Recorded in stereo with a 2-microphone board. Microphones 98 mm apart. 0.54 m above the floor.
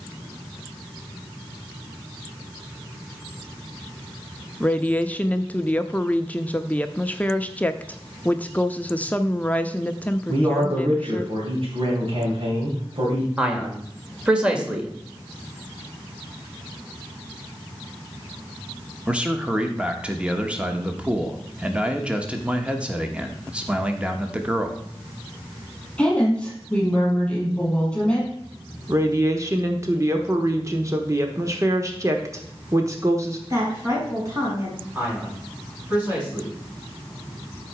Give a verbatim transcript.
Radiation into the upper regions of the atmosphere is checked, which causes a sudden rise in the temperature. We are the richer for each grim campaign, for each ion. Precisely. Mercer hurried back to the other side of the pool, and I adjusted my headset again, smiling down at the girl. Hence, we murmured in bewilderment. Radiation into the upper regions of the atmosphere is checked, which causes that frightful tongue and ion. Precisely.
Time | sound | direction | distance
4.6 | a woman speaking | 15° left (ahead or behind) | 0.6 m
10.3 | a man speaking | 60° right (ahead or behind) | 3 m
13.4 | a man speaking | 10° right (ahead or behind) | 1.8 m
19.1 | a man speaking | 10° right (ahead or behind) | 1.1 m
26.0 | a woman speaking | 10° left (ahead or behind) | 6 m
28.9 | a woman speaking | 30° right (ahead or behind) | 1.2 m
33.5 | a woman speaking | 30° right (ahead or behind) | 5 m
35.0 | a man speaking | 20° right (ahead or behind) | 5.5 m